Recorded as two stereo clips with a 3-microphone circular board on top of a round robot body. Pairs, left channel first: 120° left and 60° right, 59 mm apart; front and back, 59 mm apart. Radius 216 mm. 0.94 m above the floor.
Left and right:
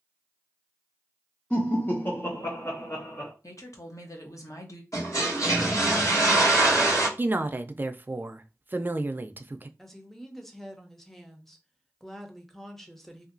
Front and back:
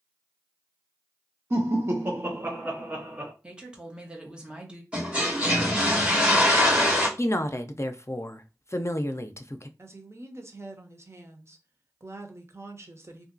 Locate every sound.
1.5 s laughter: 175° right, 0.9 m; by 3.3 s 120° left, 1.3 m
3.4 s a woman speaking: 110° left, 1.0 m
4.9 s a toilet flushing: 110° left, 1.9 m
7.2 s a woman speaking: 10° right, 0.5 m
9.8 s a woman speaking: 155° right, 0.8 m